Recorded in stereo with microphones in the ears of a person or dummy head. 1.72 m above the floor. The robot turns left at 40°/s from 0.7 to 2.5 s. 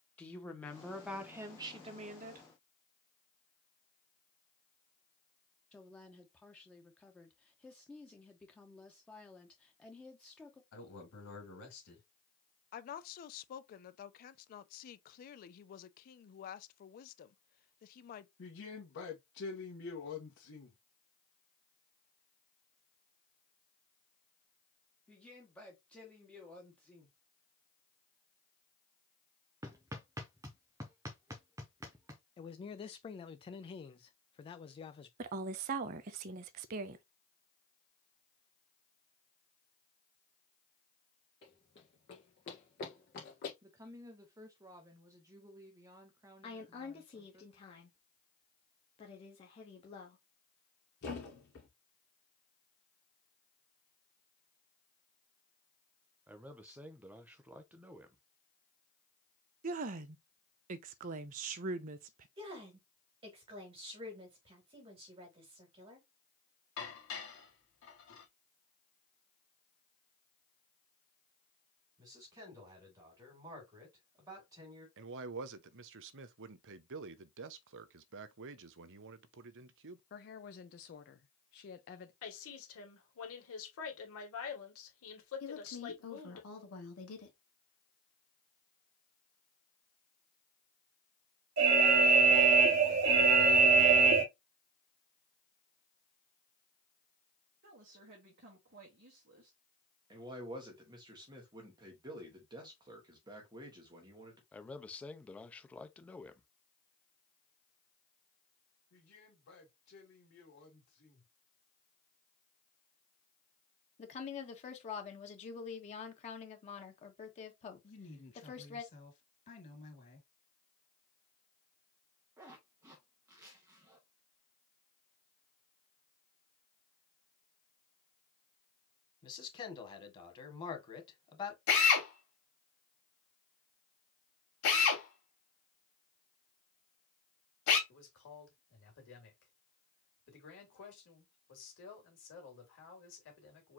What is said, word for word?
"Do you remember about him?" she demanded. Chauvelin had partially recovered. His sneezing had become less violent, and he had struggled. "I don't want Bernard arrested." "I've not so spoken that thou canst not see clearly he was a king who asked for wisdom, that he might—" "Begin by telling me one thing. Begin by telling me one thing." It was near this spring that Lieutenant Haynes, for that was the office. But all is sour if seen as experience. The coming of the first Robin was a jubilee beyond crowning. I am undeceived in time, but it is a heavy blow. I remember saying that I should like to know him. "Good!" exclaimed shrewd Miss P- Good! exclaimed shrewd Miss Patsy when she read this circular. Missus Kendall had a daughter, Margaret, about ten years... And why was it that Mister Smith wouldn't pay Billy, the desk clerk, his back wages when he wanted to put it into Cube? Her hair was in disorder. She had evident... I seized him when in his fright and my violence he inflicted he a slight wound. Over all the while they did it. Palliser had become quite useless. And why was it that Mister Smith wouldn't pay Billy, the desk clerk, his back wages when he wanted to... I remember saying that I should like to know him. Begin by telling me one thing. The coming of the first Robin was a jubilee beyond crowning of monarch or birthday of pope. You needn't the trouble first red... yourself. I know my way. Missus Kendall had a daughter, Margaret, about... It was called an epidemic. But the grand question was still unsettled of how this epidemic would...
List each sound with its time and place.
0.2 s a woman speaking: 10° left, 1.5 m; by 2.5 s 60° right, 1.5 m
5.7 s a woman speaking: 5° left (ahead or behind), 1.1 m
10.7 s a man speaking: 65° left (ahead or behind), 3 m
12.7 s a woman speaking: 55° left (ahead or behind), 0.7 m
18.4 s a man speaking: 70° left (ahead or behind), 1.8 m
25.1 s a man speaking: 5° left (ahead or behind), 1.8 m
29.6 s hammering: 10° right (ahead or behind), 0.7 m
32.4 s a man speaking: 25° left (ahead or behind), 0.6 m
35.2 s a woman speaking: 40° right (ahead or behind), 0.5 m
41.4 s running footsteps: 20° left (ahead or behind), 1.8 m; by 43.5 s 50° left (ahead or behind), 2.5 m
43.6 s a woman speaking: 20° right (ahead or behind), 0.9 m
46.4 s a woman speaking: 30° left (ahead or behind), 1.1 m
51.0 s a thud: 50° left (ahead or behind), 3 m
56.3 s a man speaking: 15° right (ahead or behind), 0.7 m
59.6 s a woman speaking: 40° right (ahead or behind), 0.5 m
62.4 s a woman speaking: 30° right (ahead or behind), 2.5 m
66.8 s dishes clattering: 65° left (ahead or behind), 3 m
72.0 s a man speaking: 20° right (ahead or behind), 2.5 m
75.0 s a man speaking: 75° right (ahead or behind), 0.7 m
80.1 s a woman speaking: 45° left (ahead or behind), 0.8 m
82.2 s a woman speaking: 85° left, 2 m
85.4 s a woman speaking: 80° left, 2.0 m
91.6 s an alarm: 60° right (ahead or behind), 1.8 m
97.6 s a woman speaking: 55° right (ahead or behind), 1.6 m
100.1 s a man speaking: 20° right (ahead or behind), 1.9 m
104.5 s a man speaking: 10° left (ahead or behind), 0.8 m
108.9 s a man speaking: 70° left (ahead or behind), 3 m
114.0 s a woman speaking: 40° left (ahead or behind), 1.6 m
117.8 s a woman speaking: 45° left (ahead or behind), 2.5 m
122.4 s a zipper: 15° right (ahead or behind), 1.1 m
129.2 s a man speaking: 30° left (ahead or behind), 1.9 m
131.7 s a drill: 65° left (ahead or behind), 3 m
137.9 s a man speaking: 60° left (ahead or behind), 3 m